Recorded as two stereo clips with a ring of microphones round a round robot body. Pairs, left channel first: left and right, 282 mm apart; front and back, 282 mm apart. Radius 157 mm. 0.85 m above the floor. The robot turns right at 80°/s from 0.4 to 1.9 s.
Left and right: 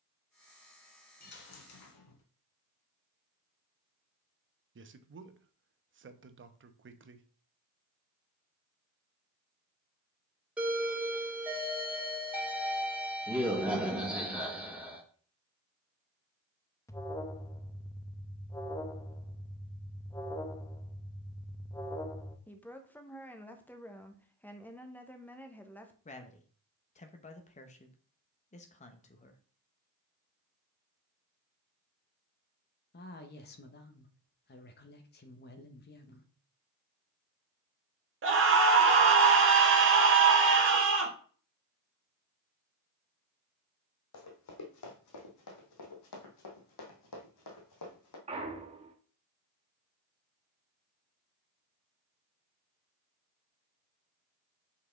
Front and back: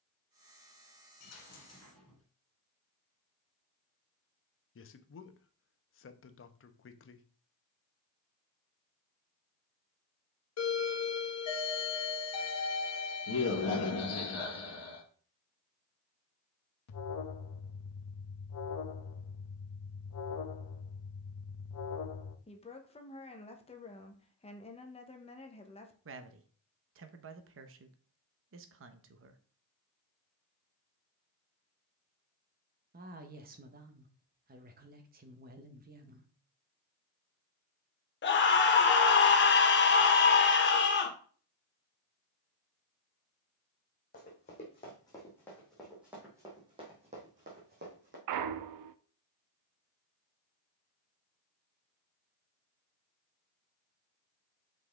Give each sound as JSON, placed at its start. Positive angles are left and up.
{"t": 1.2, "sound": "a dropped coin", "azimuth_deg": 35, "distance_m": 1.4}
{"t": 4.8, "sound": "a man speaking", "azimuth_deg": -45, "distance_m": 0.9}
{"t": 10.6, "sound": "a doorbell", "azimuth_deg": -5, "distance_m": 1.8}
{"t": 16.9, "sound": "an alarm", "azimuth_deg": 10, "distance_m": 0.8}
{"t": 22.5, "sound": "a woman speaking", "azimuth_deg": 15, "distance_m": 0.9}
{"t": 26.1, "sound": "a man speaking", "azimuth_deg": 150, "distance_m": 0.8}
{"t": 32.9, "sound": "a woman speaking", "azimuth_deg": 135, "distance_m": 0.8}
{"t": 38.2, "sound": "a scream", "azimuth_deg": -50, "distance_m": 1.0}
{"t": 44.1, "sound": "running footsteps", "azimuth_deg": 65, "distance_m": 2.0}
{"t": 48.3, "sound": "a clunk", "azimuth_deg": -165, "distance_m": 0.5}